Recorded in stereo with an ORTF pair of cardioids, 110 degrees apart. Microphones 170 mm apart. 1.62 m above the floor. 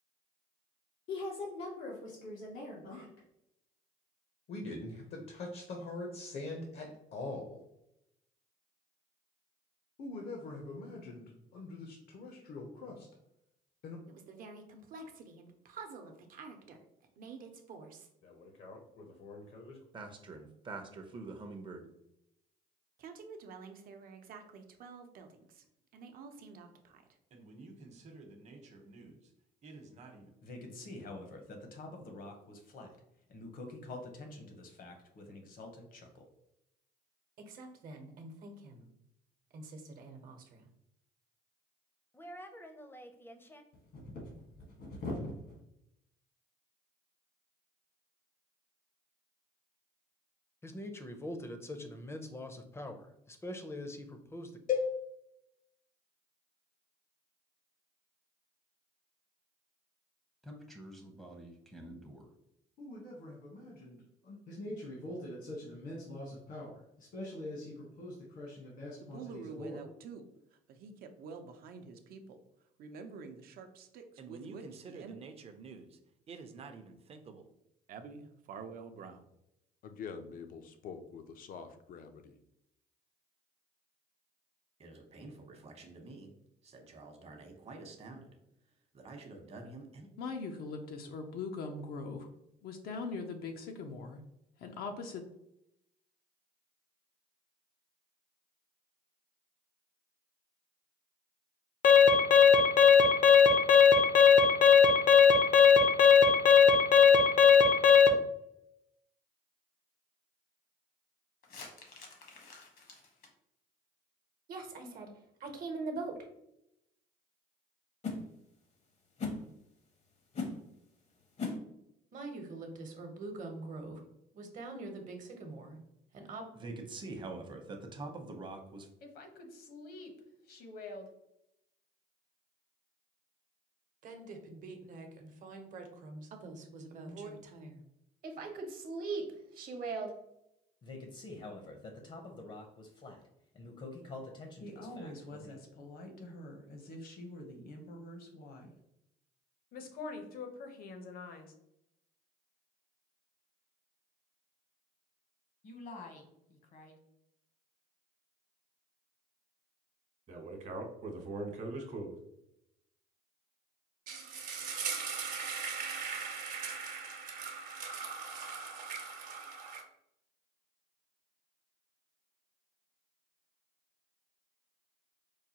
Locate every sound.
1.1 s a woman speaking: 65° left, 0.6 m; by 3.3 s 80° left, 1.7 m
4.5 s a man speaking: 65° left, 0.8 m
10.0 s a man speaking: 65° left, 0.7 m
14.1 s a woman speaking: 60° right, 0.8 m
18.2 s a man speaking: 65° left, 0.8 m
19.9 s a man speaking: 30° right, 0.6 m
23.0 s a woman speaking: 60° right, 0.7 m
27.3 s a man speaking: 45° right, 0.9 m
30.4 s a man speaking: 60° left, 0.9 m
37.4 s a woman speaking: 60° right, 0.9 m
42.1 s a woman speaking: 15° left, 0.6 m
43.7 s breathing: 70° left, 1.2 m
50.6 s a man speaking: 15° left, 0.5 m
54.7 s a cowbell: 55° left, 0.7 m
60.4 s a man speaking: straight ahead, 0.6 m
62.8 s a man speaking: 70° left, 1.2 m
64.5 s a man speaking: 70° left, 1.2 m
69.0 s a woman speaking: 65° right, 0.6 m
74.2 s a man speaking: 40° right, 0.6 m
77.9 s a man speaking: 55° right, 0.5 m
79.8 s a man speaking: 60° left, 0.5 m
84.8 s a man speaking: 40° right, 0.9 m
90.2 s a woman speaking: 70° left, 0.5 m
101.8 s an alarm: 55° left, 0.6 m
111.4 s crumpling: 60° left, 1.0 m
114.5 s a woman speaking: 60° right, 0.9 m
118.0 s a whoosh: 45° left, 0.7 m
122.1 s a woman speaking: 50° right, 0.9 m
126.5 s a man speaking: 30° right, 0.8 m
129.0 s a woman speaking: 65° left, 0.9 m
134.0 s a woman speaking: 55° right, 0.9 m
136.3 s a woman speaking: 50° right, 0.7 m
138.2 s a woman speaking: 60° right, 1.1 m
140.8 s a man speaking: 40° left, 0.7 m
144.6 s a woman speaking: 65° left, 1.0 m
149.7 s a woman speaking: 60° left, 0.8 m
155.6 s a woman speaking: 55° left, 0.9 m
160.3 s a man speaking: 45° right, 1.0 m
164.1 s frying: 55° right, 0.9 m